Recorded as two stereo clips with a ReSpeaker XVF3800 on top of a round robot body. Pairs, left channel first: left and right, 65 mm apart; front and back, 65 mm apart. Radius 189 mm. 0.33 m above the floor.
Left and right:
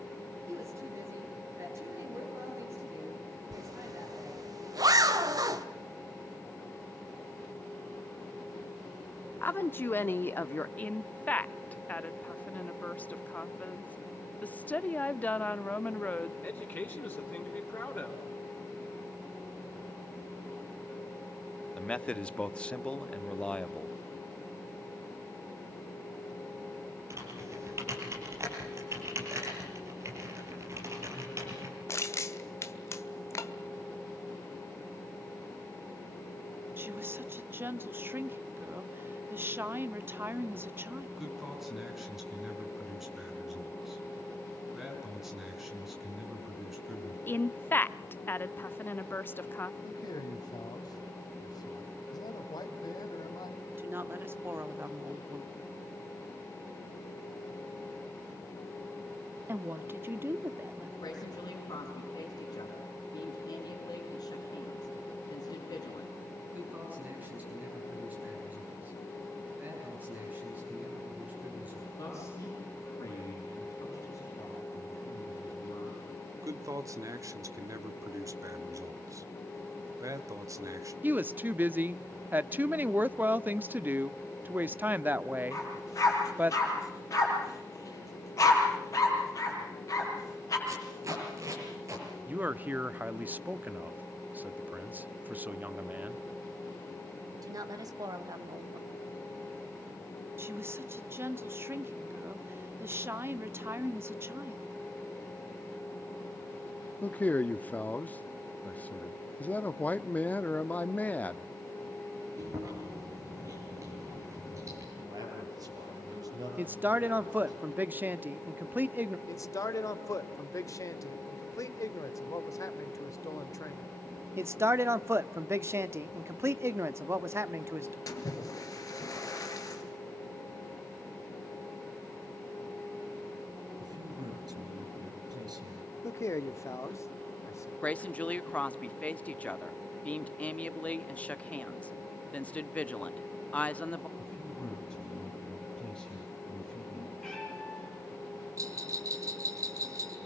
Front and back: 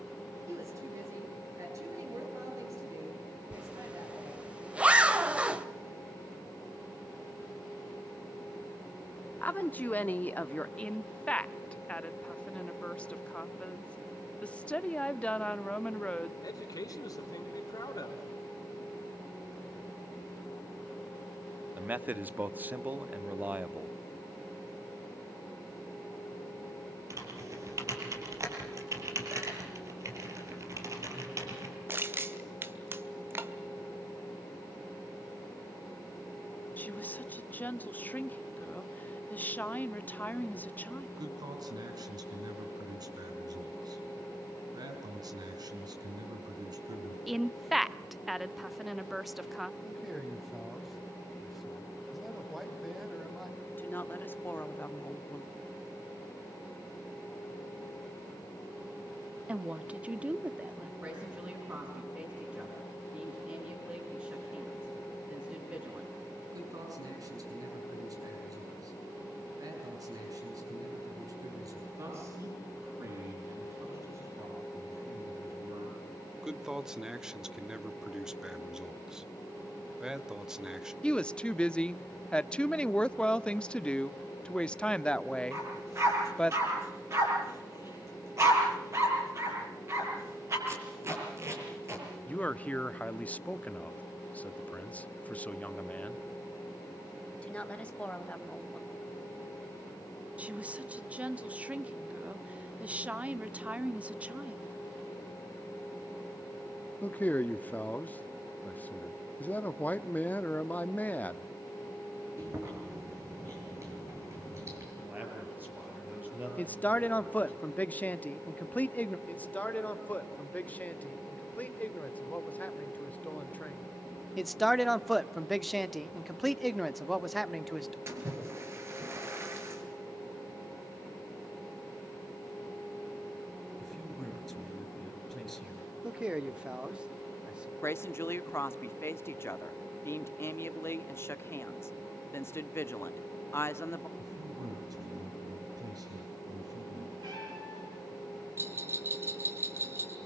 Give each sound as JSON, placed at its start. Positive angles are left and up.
{"t": 0.5, "sound": "a woman speaking", "azimuth_deg": -135, "distance_m": 7.5}
{"t": 3.5, "sound": "a zipper", "azimuth_deg": -110, "distance_m": 1.7}
{"t": 9.4, "sound": "a woman speaking", "azimuth_deg": 50, "distance_m": 1.0}
{"t": 10.8, "sound": "a woman speaking", "azimuth_deg": 50, "distance_m": 0.8}
{"t": 16.4, "sound": "a man speaking", "azimuth_deg": 30, "distance_m": 4.5}
{"t": 21.8, "sound": "a man speaking", "azimuth_deg": 150, "distance_m": 1.1}
{"t": 27.1, "sound": "typing on a keyboard", "azimuth_deg": -140, "distance_m": 5.0}
{"t": 31.9, "sound": "crushing", "azimuth_deg": 130, "distance_m": 1.6}
{"t": 36.8, "sound": "a woman speaking", "azimuth_deg": -50, "distance_m": 1.5}
{"t": 41.2, "sound": "a man speaking", "azimuth_deg": -175, "distance_m": 5.5}
{"t": 47.3, "sound": "a woman speaking", "azimuth_deg": 95, "distance_m": 1.0}
{"t": 49.8, "sound": "a man speaking", "azimuth_deg": 90, "distance_m": 3.0}
{"t": 53.7, "sound": "a woman speaking", "azimuth_deg": -45, "distance_m": 1.8}
{"t": 59.5, "sound": "a woman speaking", "azimuth_deg": -120, "distance_m": 1.1}
{"t": 61.0, "sound": "a woman speaking", "azimuth_deg": 115, "distance_m": 5.0}
{"t": 66.5, "sound": "a man speaking", "azimuth_deg": -155, "distance_m": 7.0}
{"t": 72.0, "sound": "a man speaking", "azimuth_deg": 135, "distance_m": 8.0}
{"t": 76.4, "sound": "a man speaking", "azimuth_deg": -100, "distance_m": 1.8}
{"t": 81.0, "sound": "a woman speaking", "azimuth_deg": -60, "distance_m": 1.0}
{"t": 85.5, "sound": "a dog barking", "azimuth_deg": 135, "distance_m": 6.0}
{"t": 90.7, "sound": "tape being pulled", "azimuth_deg": -130, "distance_m": 8.0}
{"t": 92.3, "sound": "a man speaking", "azimuth_deg": -50, "distance_m": 1.2}
{"t": 97.3, "sound": "a woman speaking", "azimuth_deg": -70, "distance_m": 3.0}
{"t": 100.4, "sound": "a woman speaking", "azimuth_deg": -120, "distance_m": 1.5}
{"t": 107.0, "sound": "a man speaking", "azimuth_deg": 45, "distance_m": 0.9}
{"t": 112.4, "sound": "chewing", "azimuth_deg": -135, "distance_m": 9.0}
{"t": 115.0, "sound": "a man speaking", "azimuth_deg": -115, "distance_m": 9.5}
{"t": 116.6, "sound": "a man speaking", "azimuth_deg": -50, "distance_m": 1.0}
{"t": 119.3, "sound": "a man speaking", "azimuth_deg": 65, "distance_m": 2.0}
{"t": 124.4, "sound": "a man speaking", "azimuth_deg": -90, "distance_m": 1.1}
{"t": 128.1, "sound": "a splash", "azimuth_deg": 125, "distance_m": 3.0}
{"t": 133.8, "sound": "a man speaking", "azimuth_deg": -85, "distance_m": 7.0}
{"t": 136.0, "sound": "a man speaking", "azimuth_deg": 110, "distance_m": 1.2}
{"t": 137.8, "sound": "a woman speaking", "azimuth_deg": 30, "distance_m": 1.1}
{"t": 144.2, "sound": "a man speaking", "azimuth_deg": 165, "distance_m": 3.5}
{"t": 147.2, "sound": "a cat meowing", "azimuth_deg": 170, "distance_m": 8.5}
{"t": 148.6, "sound": "a bell", "azimuth_deg": -125, "distance_m": 4.5}